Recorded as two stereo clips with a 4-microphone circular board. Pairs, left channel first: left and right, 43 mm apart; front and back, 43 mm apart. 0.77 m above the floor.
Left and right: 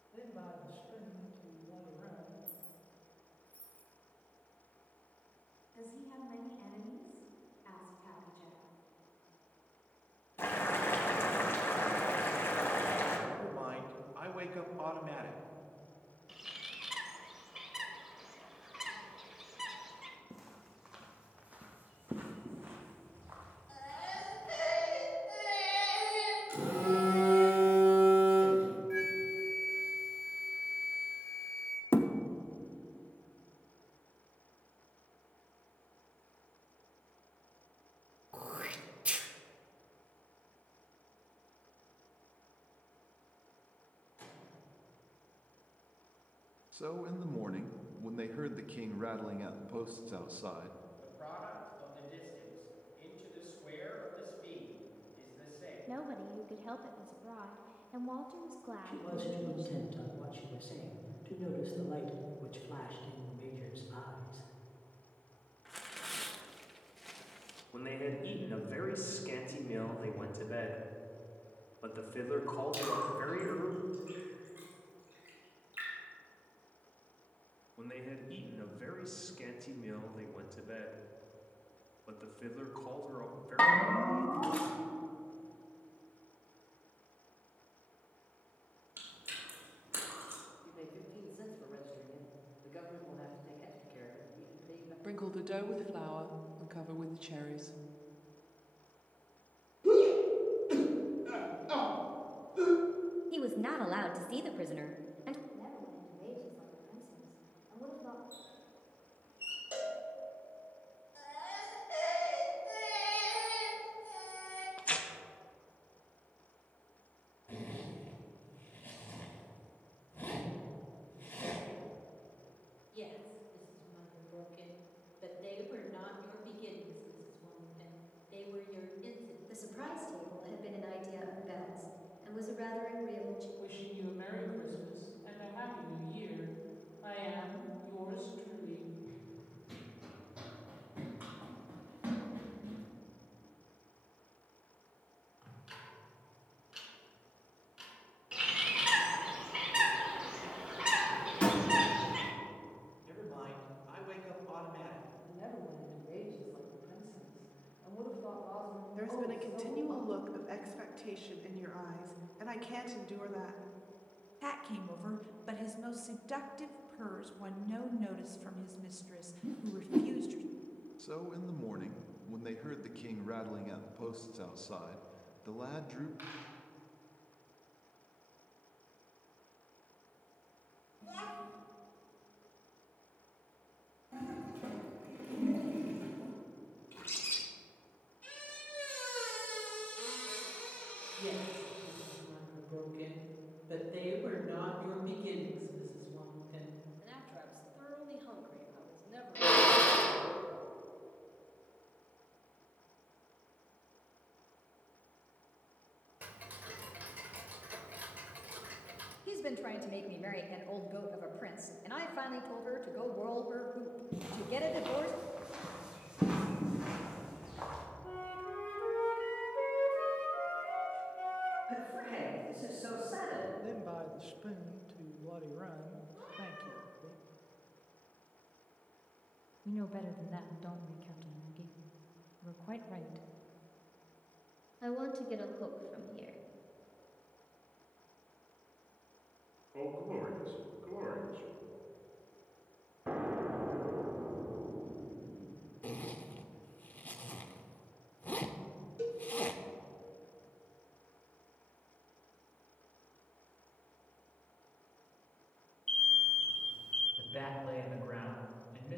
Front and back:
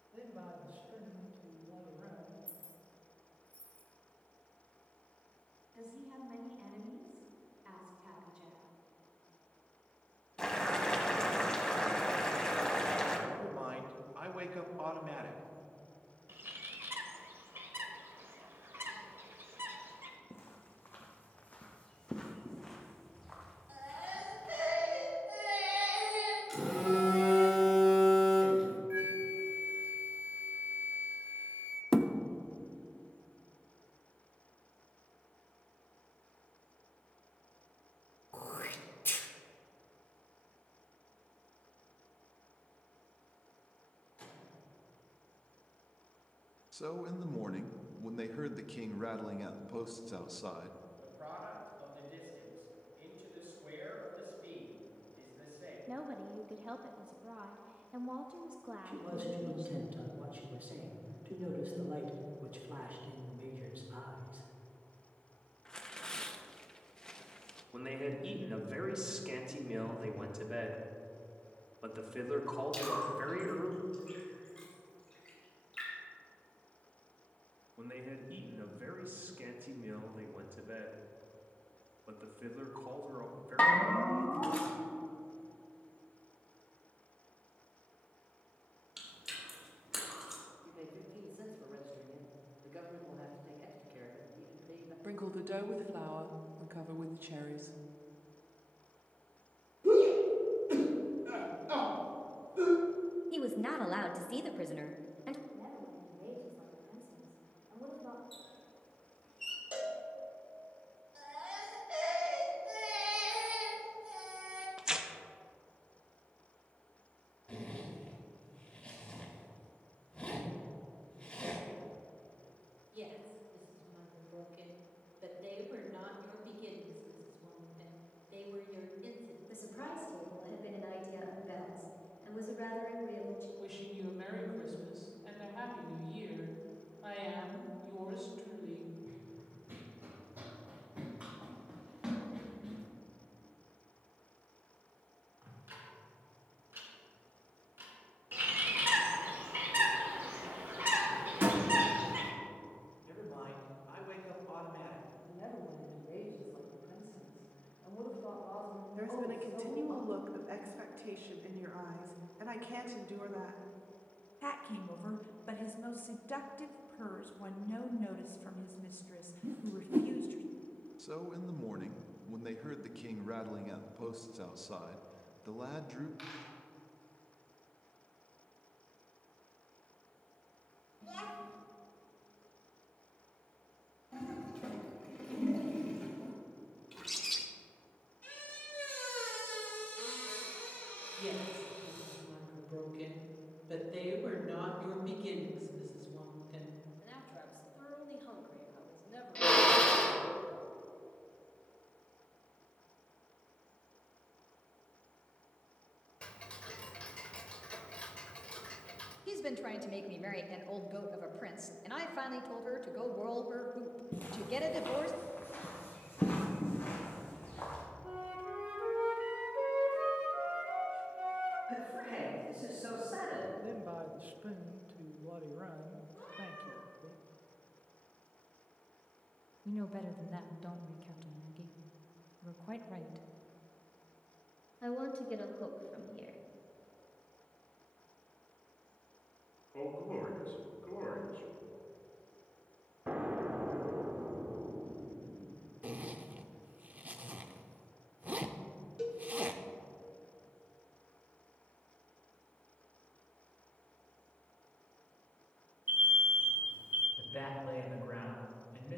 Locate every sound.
0.1 s a man speaking: 135° left, 2.5 m; by 2.4 s 145° left, 4.5 m
2.5 s keys jangling: 35° left, 1.9 m
5.7 s a woman speaking: 115° left, 4 m
10.4 s boiling: 70° left, 1.7 m
13.3 s a man speaking: 130° right, 1.2 m
16.3 s a bird: 170° right, 1.0 m
20.3 s footsteps: 5° right, 1.7 m; by 24.7 s 100° right, 3.5 m
23.7 s a baby crying: 145° left, 4 m
26.5 s a phone buzzing: 90° right, 3 m
28.9 s a flute: 175° left, 0.9 m
31.9 s a thud: 80° left, 0.6 m
38.3 s throat clearing: 30° right, 0.7 m
44.2 s a microwave: 50° left, 2.0 m
46.7 s a man speaking: 85° right, 0.6 m
51.0 s a man speaking: 145° left, 3.5 m
55.9 s a woman speaking: 135° right, 0.5 m
58.9 s a man speaking: 135° left, 2.5 m
65.7 s tearing paper: 10° left, 0.7 m
67.7 s a man speaking: 105° left, 1.5 m
72.7 s a splash: 65° right, 4 m
77.8 s a man speaking: 165° left, 1.3 m
83.6 s a bell: 40° left, 1.6 m
89.0 s chewing: 100° right, 3.5 m
90.6 s a man speaking: 135° left, 2.5 m
95.0 s a woman speaking: 155° right, 0.9 m
99.8 s a shout: 160° right, 3.5 m
103.3 s a woman speaking: 50° right, 0.7 m
105.5 s a woman speaking: 165° right, 3 m
108.3 s a squeak: 85° right, 3.5 m
109.7 s a cowbell: 135° right, 1.8 m
111.2 s a baby crying: 120° left, 2 m
114.8 s tearing paper: 115° left, 0.7 m
117.5 s a zipper: 60° left, 4 m
122.9 s a woman speaking: 140° left, 3 m
129.5 s a woman speaking: 5° right, 3.5 m
133.6 s a woman speaking: 100° left, 3 m
139.1 s running footsteps: 150° left, 2 m; by 142.8 s 105° right, 4.5 m
145.4 s ticking: 165° right, 3 m
148.3 s a bird: 155° right, 2 m
151.4 s a door slam: 145° left, 1.2 m
153.0 s a man speaking: 15° left, 3 m
155.3 s a woman speaking: 30° left, 4 m
159.0 s a woman speaking: 165° right, 1.3 m
164.4 s a woman speaking: straight ahead, 1.0 m
169.4 s a whoosh: 150° right, 0.6 m
171.0 s a man speaking: 105° left, 0.6 m
176.2 s a dropped coin: 85° right, 3.5 m
181.0 s a child speaking: 60° left, 2 m
184.1 s a toilet flushing: 65° right, 2.5 m
186.9 s a bird: 85° left, 1.4 m
188.2 s a squeak: 35° left, 4 m
191.2 s a woman speaking: 100° right, 4.5 m
197.0 s a man speaking: 40° right, 1.6 m
199.3 s a drill: 55° left, 1.8 m
206.2 s ticking: 60° right, 0.7 m
209.3 s a woman speaking: 75° left, 1.1 m
214.1 s footsteps: 30° right, 1.4 m; by 217.8 s 25° right, 3.5 m
218.0 s a flute: 130° left, 3 m
221.7 s a man speaking: 130° right, 2 m
223.6 s a man speaking: 160° right, 0.7 m
226.1 s a cat meowing: 35° right, 3 m
229.7 s a woman speaking: 70° left, 0.8 m
234.8 s a woman speaking: 30° left, 1.0 m
239.7 s a man speaking: 45° right, 2.5 m
243.1 s an explosion: 135° right, 0.5 m
245.8 s a zipper: 130° left, 0.6 m
249.0 s a cowbell: 110° right, 1.7 m
255.9 s an alarm: 160° left, 3 m
257.2 s a man speaking: 35° left, 2.5 m